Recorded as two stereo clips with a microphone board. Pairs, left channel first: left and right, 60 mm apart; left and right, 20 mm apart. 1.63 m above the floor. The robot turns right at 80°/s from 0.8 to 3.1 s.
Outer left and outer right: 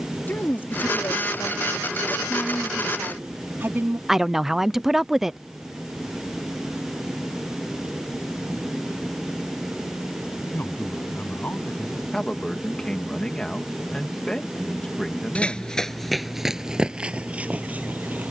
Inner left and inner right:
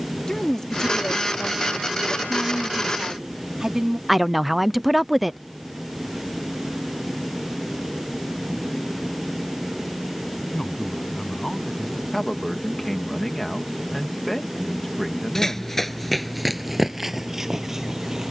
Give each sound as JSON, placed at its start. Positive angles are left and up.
{"t": 0.3, "sound": "a woman speaking", "azimuth_deg": 30}
{"t": 4.1, "sound": "a woman speaking", "side_deg": -5}
{"t": 10.5, "sound": "a man speaking", "side_deg": 30}
{"t": 12.1, "sound": "a man speaking", "side_deg": 10}
{"t": 15.3, "sound": "running footsteps", "side_deg": 20}